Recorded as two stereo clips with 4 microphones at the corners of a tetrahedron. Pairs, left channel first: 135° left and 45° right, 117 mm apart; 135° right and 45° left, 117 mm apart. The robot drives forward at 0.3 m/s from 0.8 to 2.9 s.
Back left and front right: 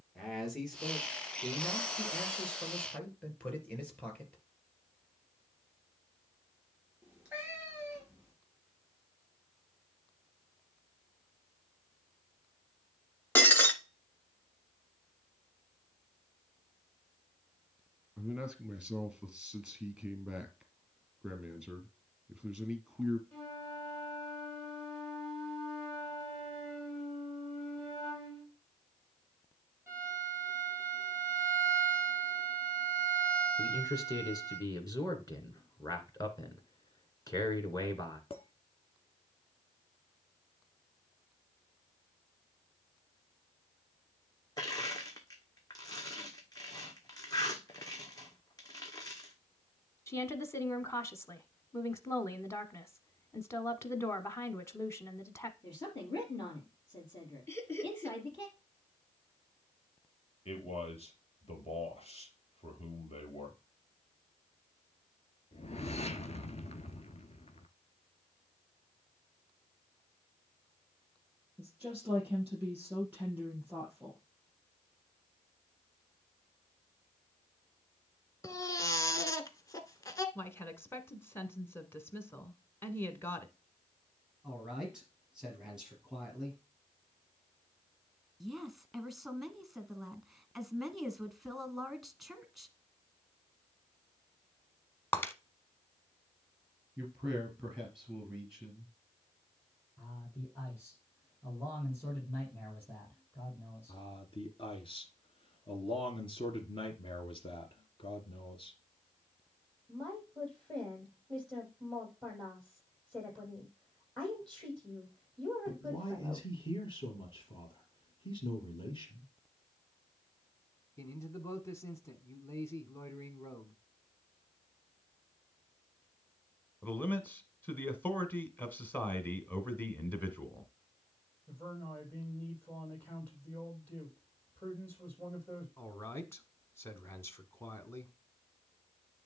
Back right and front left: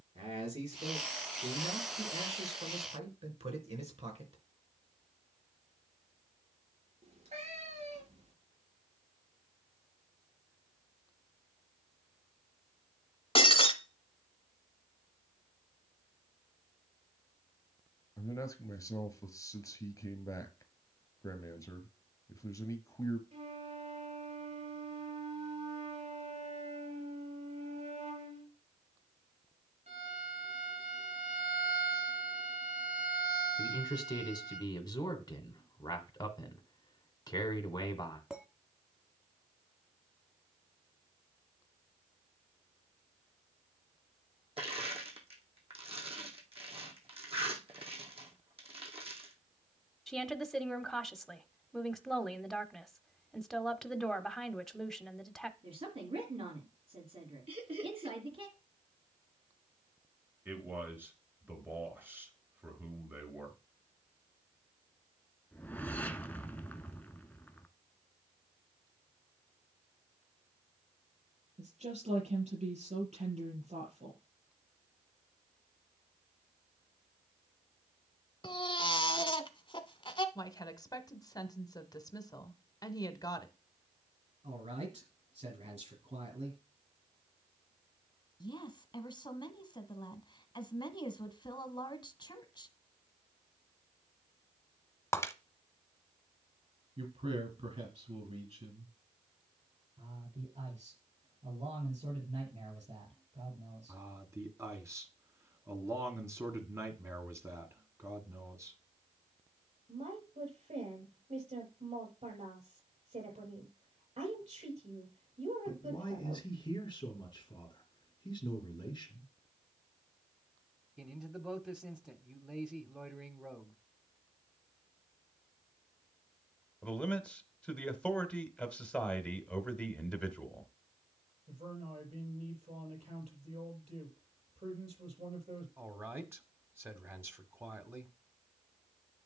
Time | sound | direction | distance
0.1 | a man speaking | 45° left | 3.5 m
7.0 | a cat meowing | 35° left | 6.5 m
13.3 | breaking glass | 155° right | 1.4 m
18.2 | a man speaking | 120° right | 1.6 m
23.3 | a flute | 50° left | 5 m
29.9 | a violin | 25° left | 3.5 m
33.6 | a man speaking | straight behind | 1.9 m
38.3 | a clink | 130° left | 1.2 m
44.6 | crushing | 75° left | 2 m
50.1 | a woman speaking | 140° left | 1.0 m
55.6 | a woman speaking | 70° left | 3 m
57.5 | laughter | 75° left | 2.5 m
60.5 | a man speaking | 115° left | 2.5 m
65.5 | a whoosh | 150° left | 0.8 m
71.6 | a woman speaking | 30° left | 6.5 m
78.4 | a baby crying | 170° right | 1.0 m
80.3 | a woman speaking | 170° right | 1.2 m
84.4 | a man speaking | 40° left | 3.5 m
88.4 | a woman speaking | 130° right | 1.3 m
95.1 | breaking glass | 175° right | 0.9 m
97.0 | a man speaking | 40° left | 3 m
100.0 | a man speaking | 60° left | 5.5 m
103.9 | a man speaking | 105° left | 2.0 m
109.9 | a woman speaking | 50° left | 6.5 m
115.7 | a man speaking | 175° left | 3 m
121.0 | a man speaking | 120° left | 1.1 m
126.8 | a man speaking | 160° left | 1.3 m
131.5 | a man speaking | 60° left | 5 m
135.8 | a man speaking | 95° left | 1.2 m